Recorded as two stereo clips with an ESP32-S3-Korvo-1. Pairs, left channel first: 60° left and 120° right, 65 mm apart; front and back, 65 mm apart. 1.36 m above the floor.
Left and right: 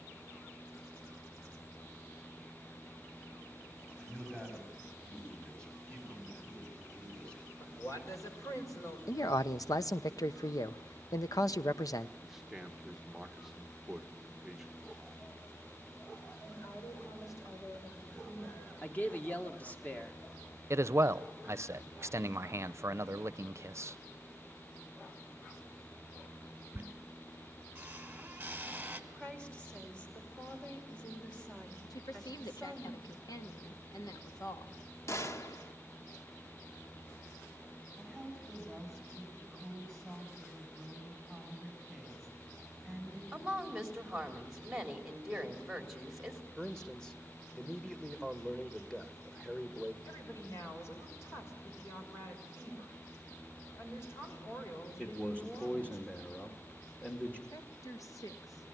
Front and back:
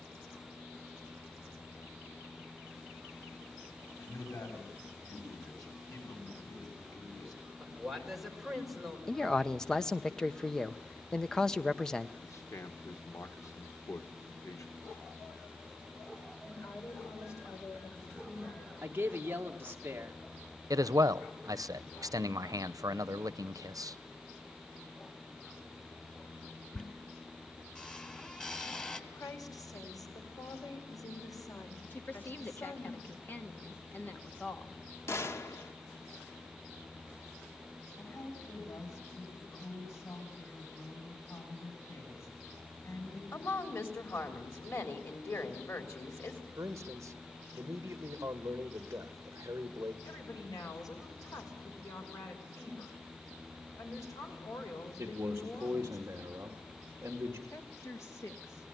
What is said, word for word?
In your audience lies some victory for you, in the cause you represent. Stamp his moccasin foot impatiently. I gave a yell of despair. It is well, I said, extending my hand for another licking kiss. Christ says the Father is in the Son. He perceived that Jack had a companion, and that was all. Among Mister Harmon's many endearing virtues is... For instance, immediately on learning the death of Harry Blake... Everybody now is a little touched with the operatic fever. And there's Tommy Oriole... It was poisoned, Arrow. And the... Chapter six.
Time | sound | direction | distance
4.0 | a man speaking | 15° right | 9 m
7.6 | a man speaking | 90° left | 5 m
9.1 | a man speaking | 80° left | 0.9 m
12.2 | a man speaking | 35° right | 1.9 m
16.4 | a woman speaking | 35° left | 6 m
18.8 | a man speaking | 125° left | 1.9 m
20.7 | a man speaking | 165° right | 0.7 m
26.7 | a squeak | 65° right | 1.6 m
29.1 | a woman speaking | 10° right | 4 m
31.9 | a woman speaking | 60° left | 1.9 m
35.1 | a gunshot | 30° left | 1.4 m
38.0 | a woman speaking | 30° right | 9 m
43.3 | a woman speaking | 35° right | 3.5 m
46.6 | a man speaking | 145° left | 1.7 m
50.0 | a woman speaking | 15° left | 6 m
55.0 | a man speaking | 130° left | 2 m
57.5 | a woman speaking | 35° left | 2 m